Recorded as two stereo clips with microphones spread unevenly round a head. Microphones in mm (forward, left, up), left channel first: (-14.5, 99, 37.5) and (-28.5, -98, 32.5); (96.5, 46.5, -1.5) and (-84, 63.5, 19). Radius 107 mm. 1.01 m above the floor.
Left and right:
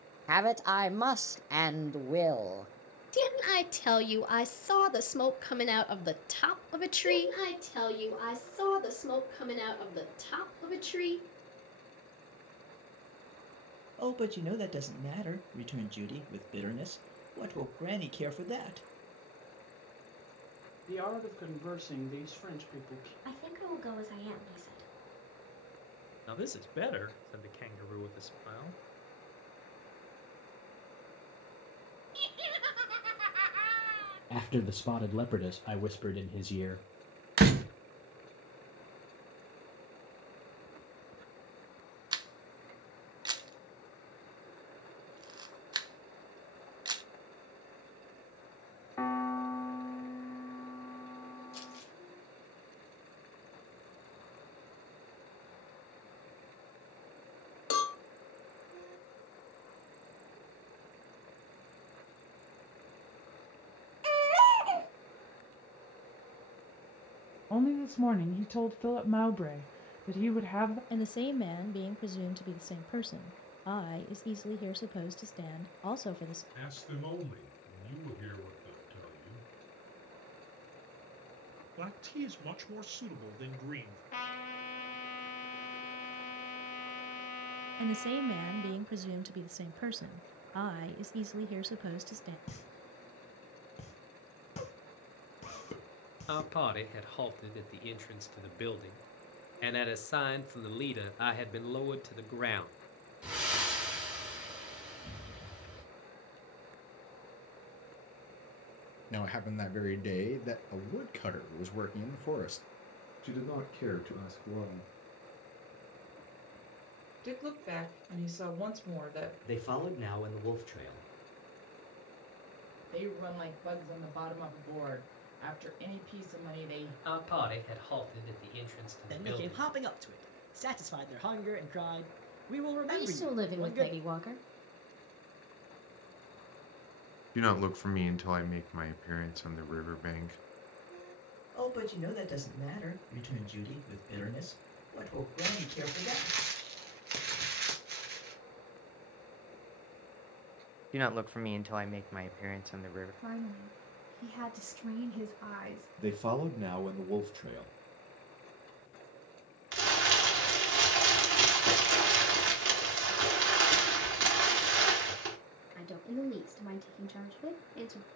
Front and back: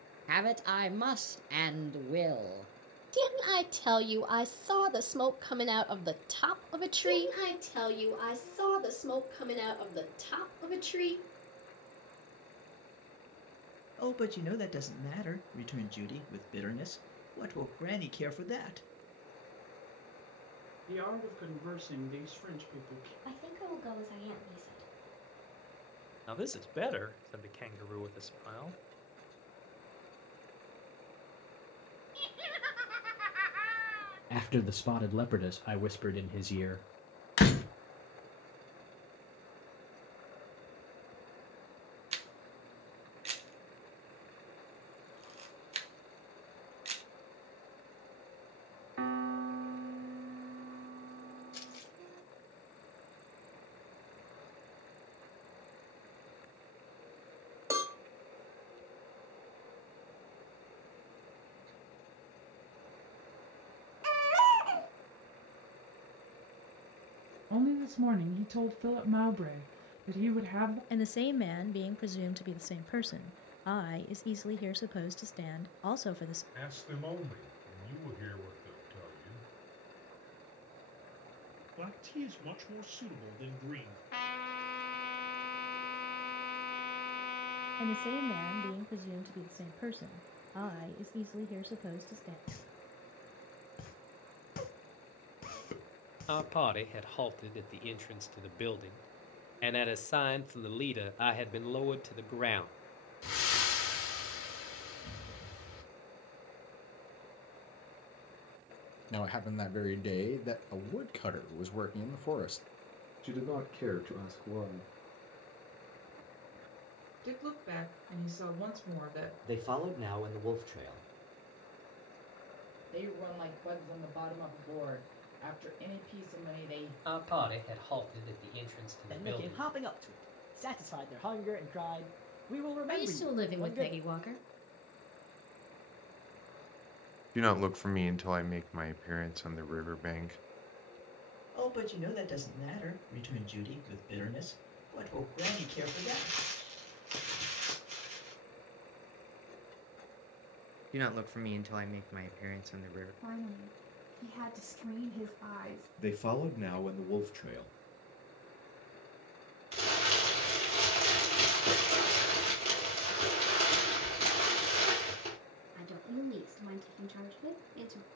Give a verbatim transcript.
Have it I must and will. Didn't I tell you I saw the smoke coming out of the top of a tree? Didn't I tell you I saw the smoke coming out of the top of a tree? Oh, but you know that doesn't matter, returned Judy with bitterness. What will Granny care for that? The art of conversing these French people. I think I will go as I am, he said. Now this is better, said the kangaroo with a smile. After the spotted leopardess, I whispered in his ear. Only this morning he told Philip Mowbray that he would have... And the same man, being presumed to be the same person, I is easily here supposed to stand also for this... Ask them only, and you will hear what they'll tell you. Black tea is much more suitable than green. And the same man, being presumed to be the same person, I is easily here supposed to stand... Our party had halted at the entrance to the building, and at a sign from the leader I had been lowered to the ground. Now it happened that very day that a woodcutter was working in the forest. She did not care to ask why. Dick looked back, and he saw once more that... They followed now in the wolf trail. They run like bugs on the bottom of a board. After any piece of money they... Our party had halted at the entrance to the and building. And they came hopping up to it, satisfied their hunger, and cried, "We will remember you." Are you still living with Peggy Walker? Do not look for me until I make my appearance on the riverbank. Oh, but you know that doesn't matter, returned Judy with bitterness. What will Granny care for that? Do not look for me until I make my appearance on the river. Finally, he had to strain his eyes. They followed now in the wolf trail. I don't in the least mind taking charge of it, answered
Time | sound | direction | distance
0.3 | a man speaking | 160° right | 0.5 m
3.1 | a woman speaking | 110° left | 0.6 m
7.0 | a woman speaking | 30° left | 3 m
14.0 | a man speaking | 35° right | 0.9 m
20.9 | a woman speaking | 165° left | 1.9 m
23.2 | a woman speaking | 120° right | 2.5 m
26.3 | a man speaking | 75° left | 0.8 m
32.1 | laughter | 95° right | 0.7 m
34.3 | a man speaking | 20° left | 0.6 m
37.4 | a door slam | 50° right | 0.9 m
42.1 | a camera shutter | 145° right | 0.7 m
49.0 | a piano | 165° left | 0.9 m
51.5 | crumpling | 20° left | 3 m
57.7 | a cowbell | 100° left | 1.3 m
64.0 | a baby crying | 160° right | 1.0 m
67.5 | a woman speaking | 165° left | 0.8 m
70.9 | a woman speaking | 15° left | 0.6 m
76.5 | a man speaking | 80° left | 3.5 m
81.8 | a man speaking | 125° right | 1.2 m
84.1 | a trumpet | 30° left | 1.2 m
87.8 | a woman speaking | 105° right | 0.6 m
92.5 | a pop | 30° left | 1.4 m
96.3 | a man speaking | 45° left | 0.7 m
103.2 | breathing | 10° right | 1.6 m
109.1 | a man speaking | 40° left | 1.0 m
113.2 | a man speaking | 90° left | 1.8 m
117.2 | a woman speaking | 145° right | 2.5 m
119.4 | a man speaking | 110° left | 2 m
122.9 | a woman speaking | 115° right | 1.5 m
127.0 | a man speaking | 105° left | 2.5 m
129.1 | a man speaking | 100° right | 1.1 m
132.9 | a woman speaking | 25° right | 1.1 m
137.3 | a man speaking | 85° left | 0.7 m
141.5 | a man speaking | 40° left | 3.5 m
145.4 | crumpling | 125° right | 1.8 m
150.9 | a man speaking | 175° right | 0.6 m
153.2 | a woman speaking | 105° right | 2 m
156.0 | a man speaking | 35° right | 1.2 m
159.7 | crumpling | 120° right | 2.5 m
165.8 | a woman speaking | 175° left | 1.9 m